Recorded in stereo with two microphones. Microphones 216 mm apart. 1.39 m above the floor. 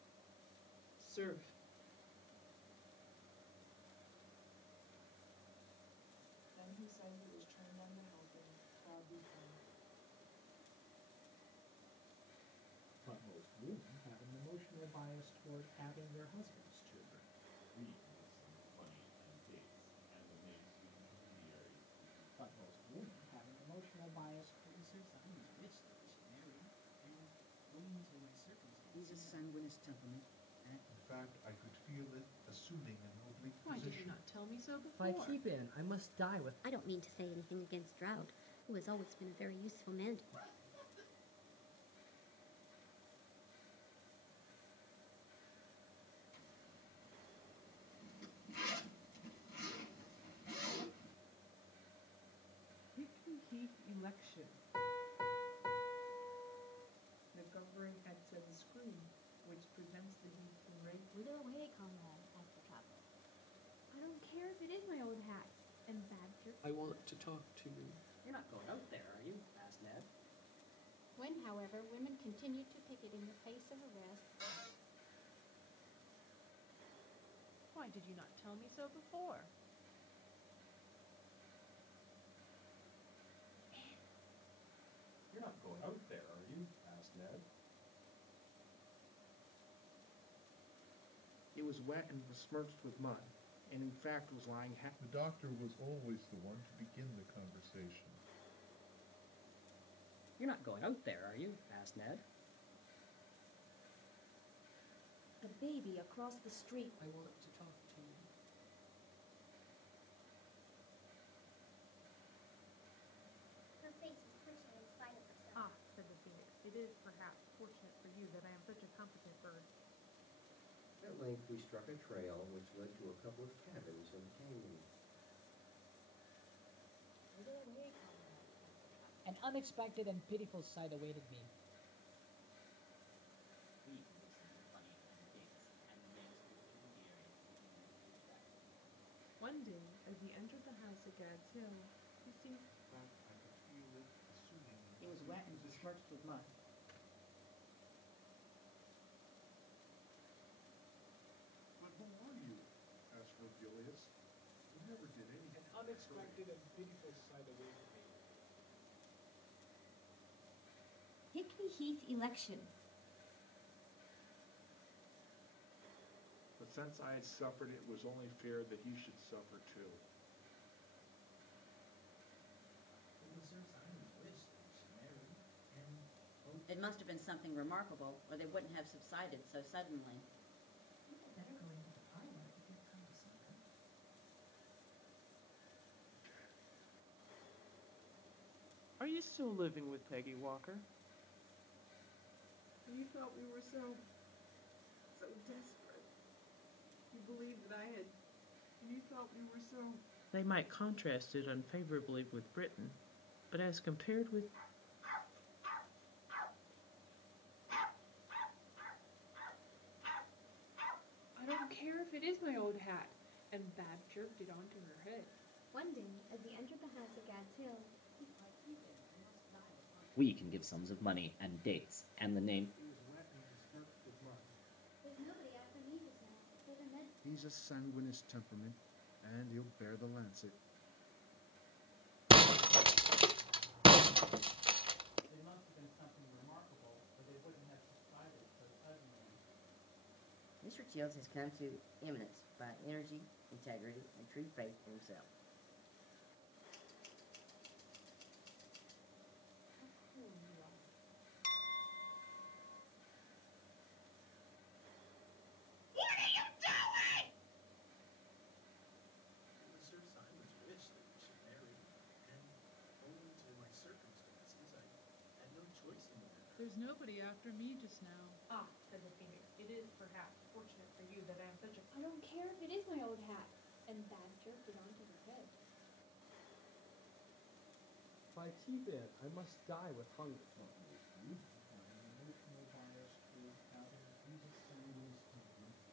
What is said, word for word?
Serve. Then he said he was turned on to help him. God be praised. But most women have an emotional bias toward having their husband's children. We have some funny antiques and the names intermediaries. But most women have an emotional bias. Well, he says that he's rich, that he should marry him, and going into my circumstances. He's a sanguineous temperament. In fact, I could feel it assuming an oblique position. Why did you not tell me so before? If I keep in, I must die with... I don't mean to say anything against Drought, who has always been a very useful man. Hickey Heath election. McGovery had set a screen which prevents the heat from raking. Wither away, comrade, asked the traveler. I don't care if it is my old hat and badger. I want to talk to you. You're not going out there, are you? Asked Ned. When, however, women continued to picket in the face of arrest. Why did you not tell me so before? You're not going out there, are you? Asked Ned. It was wet and besmirched with mud, and in fact was lying half... The doctor was always the one to begin the conversation. You're not going out there, are you? Asked Ned. A baby across the street. I want to talk to you. Her face was twitching in spite of herself. Ah, said the phoenix, it is perhaps fortunate for you that I am such a competent bird. At length we struck a trail which led to a couple of cabins in the canyon. An unexpected and pitiful sight awaited me. We listened to funny antics and the names of intermediaries. One day, as he entered the house at Gad's Hill, he seemed... I could feel it assuming... It was wet and besmirched with mud. But who are you? asked Virgilius. You never did anything. An unexpected and pitiful sight awaited me. Hickey Heath election. But since I had suffered, it was only fair that he should suffer too. It was Sir Simon's wish that he should marry, and... It must have been something remarkable, or they wouldn't have subsided so suddenly. You had better go into the parlor if you've come to see her. Are you still living with Peggy Walker? You thought we were so, so desperate. You believed that I had, you thought we were so... They might contrast it unfavorably with Britain, but as compared with... I don't care if it is my old hat, and Bab jerked it onto her head. One day, as he entered the house at Gad's Hill, he might keep it. I must die. We can give sums of money and dates and the name. He was wet and besmirched with mud. There's nobody after me just now, brother Ned. He's a sanguineous temperament, and he'll bear the lancet. They must have been something remarkable, or they wouldn't have subsided so suddenly. Mister Childs has come to eminence by energy, integrity, and true faith in himself. How cool you are. What are you doing? It was Sir Simon's wish that we should marry, and owing to my circumstances, I had no choice in the matter. There's nobody after me just now. Ah, said the phoenix, it is perhaps fortunate for you that I am such a... I don't care if it is my old hat, and Bab jerked it onto her head. If I keep in, I must die with hunger. But most women have an emotional bias toward having Jesus' sanguineous temperament.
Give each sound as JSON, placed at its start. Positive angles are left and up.
{"t": 1.0, "sound": "a woman speaking", "side_deg": 55, "distance_m": 3.5}
{"t": 6.5, "sound": "a woman speaking", "side_deg": 35, "distance_m": 3.5}
{"t": 13.1, "sound": "a man speaking", "side_deg": 30, "distance_m": 9.5}
{"t": 17.7, "sound": "a man speaking", "side_deg": 40, "distance_m": 4.0}
{"t": 22.4, "sound": "a man speaking", "side_deg": 30, "distance_m": 9.0}
{"t": 24.6, "sound": "a man speaking", "side_deg": 35, "distance_m": 8.0}
{"t": 28.9, "sound": "a man speaking", "side_deg": 60, "distance_m": 1.3}
{"t": 30.9, "sound": "a man speaking", "side_deg": 55, "distance_m": 6.5}
{"t": 33.6, "sound": "a woman speaking", "side_deg": 50, "distance_m": 2.5}
{"t": 35.0, "sound": "a man speaking", "side_deg": -85, "distance_m": 0.6}
{"t": 36.6, "sound": "a woman speaking", "side_deg": 55, "distance_m": 0.6}
{"t": 40.3, "sound": "laughter", "side_deg": 30, "distance_m": 8.0}
{"t": 46.3, "sound": "a zipper", "side_deg": 50, "distance_m": 9.5}
{"t": 53.0, "sound": "a woman speaking", "side_deg": 40, "distance_m": 1.1}
{"t": 54.7, "sound": "a piano", "side_deg": 15, "distance_m": 1.2}
{"t": 57.3, "sound": "a woman speaking", "side_deg": 50, "distance_m": 1.8}
{"t": 61.1, "sound": "a woman speaking", "side_deg": 20, "distance_m": 1.9}
{"t": 63.9, "sound": "a woman speaking", "side_deg": 60, "distance_m": 0.8}
{"t": 66.6, "sound": "a woman speaking", "side_deg": 35, "distance_m": 1.5}
{"t": 68.2, "sound": "a man speaking", "side_deg": 75, "distance_m": 3.5}
{"t": 71.2, "sound": "a woman speaking", "side_deg": 20, "distance_m": 1.3}
{"t": 74.4, "sound": "a cupboard door", "side_deg": 65, "distance_m": 6.0}
{"t": 77.8, "sound": "a woman speaking", "side_deg": 10, "distance_m": 0.8}
{"t": 83.7, "sound": "whispering", "side_deg": 40, "distance_m": 5.5}
{"t": 85.3, "sound": "a man speaking", "side_deg": 45, "distance_m": 7.5}
{"t": 91.5, "sound": "a man speaking", "side_deg": 70, "distance_m": 1.4}
{"t": 95.0, "sound": "a man speaking", "side_deg": -45, "distance_m": 1.0}
{"t": 100.4, "sound": "a man speaking", "side_deg": 55, "distance_m": 0.8}
{"t": 105.4, "sound": "a woman speaking", "side_deg": 85, "distance_m": 3.0}
{"t": 107.0, "sound": "a woman speaking", "side_deg": 45, "distance_m": 7.5}
{"t": 113.8, "sound": "a woman speaking", "side_deg": 40, "distance_m": 4.0}
{"t": 115.5, "sound": "a woman speaking", "side_deg": 70, "distance_m": 0.6}
{"t": 121.0, "sound": "a man speaking", "side_deg": 65, "distance_m": 5.0}
{"t": 127.3, "sound": "a woman speaking", "side_deg": 50, "distance_m": 2.5}
{"t": 129.2, "sound": "a man speaking", "side_deg": -25, "distance_m": 0.5}
{"t": 133.8, "sound": "a man speaking", "side_deg": 50, "distance_m": 7.0}
{"t": 139.4, "sound": "a woman speaking", "side_deg": 75, "distance_m": 1.3}
{"t": 142.7, "sound": "a man speaking", "side_deg": 45, "distance_m": 9.5}
{"t": 145.0, "sound": "a man speaking", "side_deg": 25, "distance_m": 2.5}
{"t": 146.9, "sound": "snoring", "side_deg": 50, "distance_m": 4.5}
{"t": 151.8, "sound": "a man speaking", "side_deg": 80, "distance_m": 3.0}
{"t": 155.5, "sound": "a man speaking", "side_deg": 60, "distance_m": 5.0}
{"t": 161.3, "sound": "a woman speaking", "side_deg": 25, "distance_m": 2.0}
{"t": 166.6, "sound": "a man speaking", "side_deg": 70, "distance_m": 2.0}
{"t": 173.2, "sound": "a man speaking", "side_deg": 50, "distance_m": 7.5}
{"t": 176.7, "sound": "a woman speaking", "side_deg": 65, "distance_m": 1.6}
{"t": 181.1, "sound": "a woman speaking", "side_deg": 50, "distance_m": 9.5}
{"t": 186.2, "sound": "whispering", "side_deg": 75, "distance_m": 2.5}
{"t": 189.0, "sound": "a woman speaking", "side_deg": -10, "distance_m": 0.7}
{"t": 192.9, "sound": "a woman speaking", "side_deg": 65, "distance_m": 3.0}
{"t": 198.8, "sound": "a woman speaking", "side_deg": 85, "distance_m": 3.5}
{"t": 200.3, "sound": "a woman speaking", "side_deg": 75, "distance_m": 0.7}
{"t": 204.5, "sound": "a dog barking", "side_deg": 70, "distance_m": 4.0}
{"t": 211.4, "sound": "a woman speaking", "side_deg": 50, "distance_m": 1.4}
{"t": 215.7, "sound": "a woman speaking", "side_deg": 85, "distance_m": 3.0}
{"t": 218.4, "sound": "a man speaking", "side_deg": 40, "distance_m": 8.5}
{"t": 220.2, "sound": "a man speaking", "side_deg": 45, "distance_m": 0.6}
{"t": 222.8, "sound": "a man speaking", "side_deg": 70, "distance_m": 3.0}
{"t": 225.0, "sound": "a woman speaking", "side_deg": 55, "distance_m": 3.5}
{"t": 227.2, "sound": "a man speaking", "side_deg": 75, "distance_m": 0.6}
{"t": 232.3, "sound": "breaking glass", "side_deg": -25, "distance_m": 0.5}
{"t": 235.3, "sound": "a woman speaking", "side_deg": 40, "distance_m": 4.0}
{"t": 240.6, "sound": "a man speaking", "side_deg": 10, "distance_m": 1.5}
{"t": 246.7, "sound": "scissors", "side_deg": 50, "distance_m": 4.5}
{"t": 249.7, "sound": "a woman speaking", "side_deg": 60, "distance_m": 6.0}
{"t": 251.4, "sound": "a clink", "side_deg": 35, "distance_m": 1.7}
{"t": 255.9, "sound": "a shout", "side_deg": 35, "distance_m": 5.0}
{"t": 259.6, "sound": "a man speaking", "side_deg": 75, "distance_m": 4.0}
{"t": 266.6, "sound": "a woman speaking", "side_deg": 60, "distance_m": 0.7}
{"t": 268.5, "sound": "a woman speaking", "side_deg": 45, "distance_m": 5.5}
{"t": 271.9, "sound": "a woman speaking", "side_deg": 25, "distance_m": 4.0}
{"t": 278.4, "sound": "a man speaking", "side_deg": 20, "distance_m": 0.9}
{"t": 280.6, "sound": "a man speaking", "side_deg": 35, "distance_m": 7.0}
{"t": 284.2, "sound": "a man speaking", "side_deg": 50, "distance_m": 5.5}